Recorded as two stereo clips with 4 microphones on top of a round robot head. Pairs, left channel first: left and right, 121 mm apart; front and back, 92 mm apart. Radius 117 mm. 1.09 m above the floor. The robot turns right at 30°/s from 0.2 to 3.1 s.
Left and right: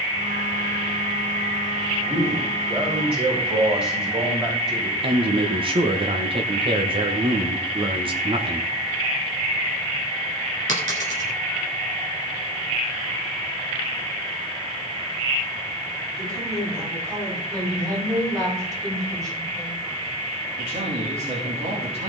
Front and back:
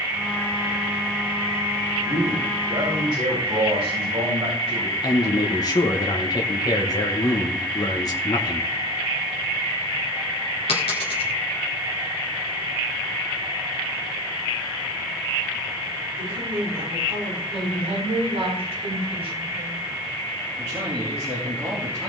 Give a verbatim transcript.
Go to your boss, he's going back too. And making sure that I am taking care of Jerry Moon was nothing. The Chinese have been called the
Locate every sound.
2.0 s a man speaking: 160° right, 6 m; by 4.9 s 130° right, 6 m
5.0 s a man speaking: 45° right, 1.3 m
10.7 s a dropped coin: 50° right, 1.7 m
16.2 s a woman speaking: 150° right, 7 m
17.5 s a woman speaking: 150° right, 8 m
20.6 s a man speaking: 115° right, 3 m